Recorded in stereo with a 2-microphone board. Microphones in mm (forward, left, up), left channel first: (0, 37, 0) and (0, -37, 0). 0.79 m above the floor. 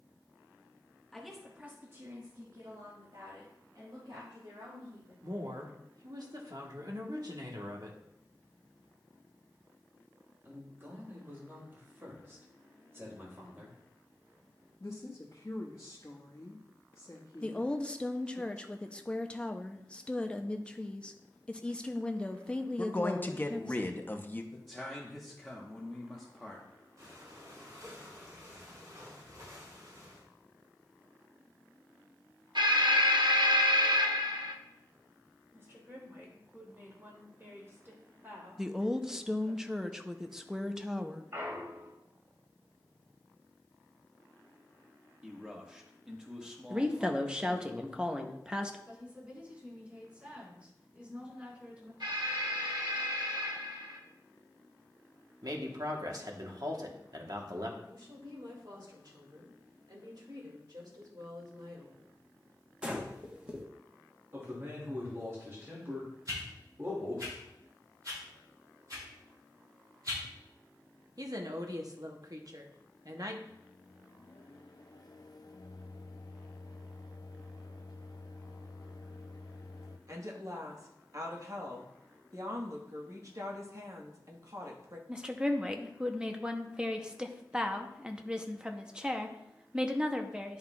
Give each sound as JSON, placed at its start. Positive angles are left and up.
{"t": 1.1, "sound": "a woman speaking", "side_deg": 5, "distance_m": 1.3}
{"t": 5.2, "sound": "a woman speaking", "side_deg": -55, "distance_m": 1.3}
{"t": 10.4, "sound": "a man speaking", "side_deg": -30, "distance_m": 3.5}
{"t": 14.8, "sound": "a woman speaking", "side_deg": 45, "distance_m": 1.3}
{"t": 17.4, "sound": "a woman speaking", "side_deg": 15, "distance_m": 0.6}
{"t": 22.8, "sound": "a man speaking", "side_deg": 25, "distance_m": 0.7}
{"t": 24.5, "sound": "a man speaking", "side_deg": 0, "distance_m": 1.1}
{"t": 27.0, "sound": "breathing", "side_deg": -45, "distance_m": 2.5}
{"t": 32.5, "sound": "an alarm", "side_deg": -75, "distance_m": 0.8}
{"t": 35.5, "sound": "a woman speaking", "side_deg": -35, "distance_m": 3.5}
{"t": 38.6, "sound": "a woman speaking", "side_deg": -5, "distance_m": 0.5}
{"t": 41.3, "sound": "a clunk", "side_deg": -40, "distance_m": 1.3}
{"t": 45.2, "sound": "a man speaking", "side_deg": -10, "distance_m": 1.5}
{"t": 46.7, "sound": "a woman speaking", "side_deg": -10, "distance_m": 0.7}
{"t": 48.9, "sound": "a woman speaking", "side_deg": -20, "distance_m": 4.0}
{"t": 52.0, "sound": "an alarm", "side_deg": -65, "distance_m": 1.3}
{"t": 55.4, "sound": "a man speaking", "side_deg": -55, "distance_m": 1.2}
{"t": 57.8, "sound": "a woman speaking", "side_deg": -60, "distance_m": 2.0}
{"t": 62.8, "sound": "breathing", "side_deg": -15, "distance_m": 1.2}
{"t": 64.3, "sound": "a man speaking", "side_deg": -35, "distance_m": 2.0}
{"t": 66.3, "sound": "a whoosh", "side_deg": -50, "distance_m": 4.0}
{"t": 71.2, "sound": "a woman speaking", "side_deg": -50, "distance_m": 0.8}
{"t": 73.5, "sound": "a microwave", "side_deg": 60, "distance_m": 0.6}
{"t": 80.1, "sound": "a woman speaking", "side_deg": -45, "distance_m": 1.3}
{"t": 85.1, "sound": "a woman speaking", "side_deg": -10, "distance_m": 0.7}